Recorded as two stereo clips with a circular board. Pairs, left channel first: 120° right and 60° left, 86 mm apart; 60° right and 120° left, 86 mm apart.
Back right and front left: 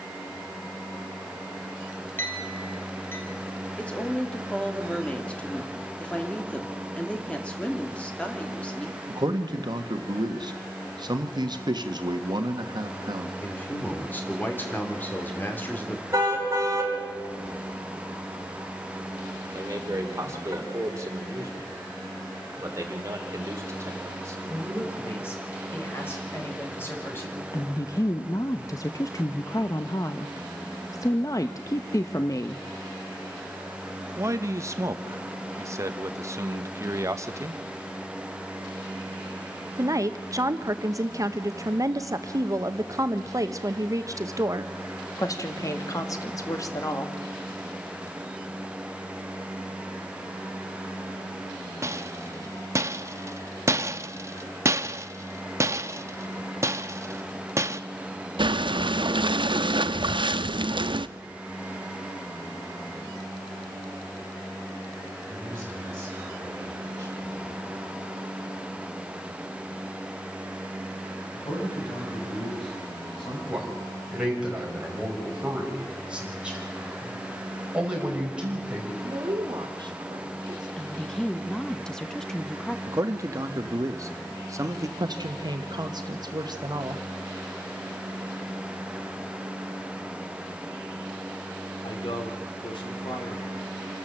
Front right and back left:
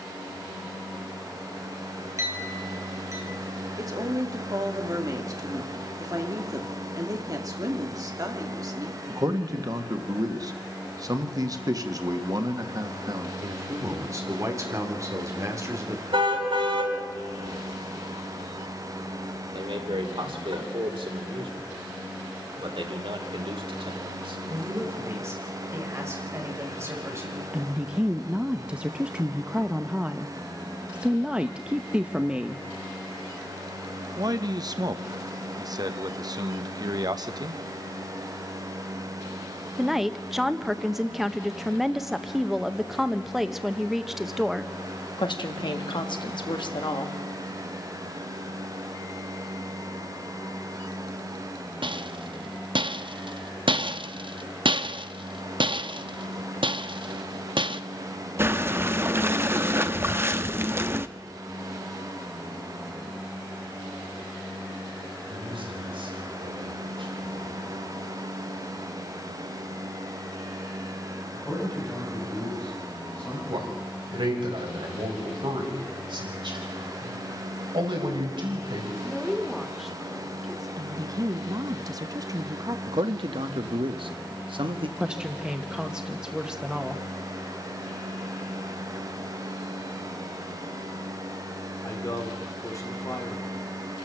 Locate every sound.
2.2 s a clink: 175° left, 2.5 m
3.8 s a woman speaking: 165° left, 2.5 m
9.1 s a man speaking: 80° left, 1.5 m
13.4 s a man speaking: 170° left, 3 m
16.1 s a car horn: 115° left, 4 m
19.5 s a man speaking: 115° left, 3 m
24.5 s a woman speaking: straight behind, 4.5 m
27.5 s a woman speaking: 165° right, 0.7 m
34.2 s a man speaking: 100° left, 1.0 m
39.8 s a woman speaking: 35° left, 1.0 m
45.2 s a woman speaking: 75° right, 1.8 m
51.8 s a rattle: 115° left, 0.6 m
58.4 s breathing: 60° left, 0.6 m
65.3 s a man speaking: 120° left, 6.5 m
71.3 s a man speaking: 135° right, 7 m
73.5 s a man speaking: 140° left, 5.5 m
79.0 s a woman speaking: 30° left, 1.7 m
80.8 s a woman speaking: 160° left, 1.0 m
82.9 s a man speaking: 110° left, 1.2 m
85.0 s a woman speaking: 40° left, 1.1 m
91.8 s a man speaking: 110° right, 3 m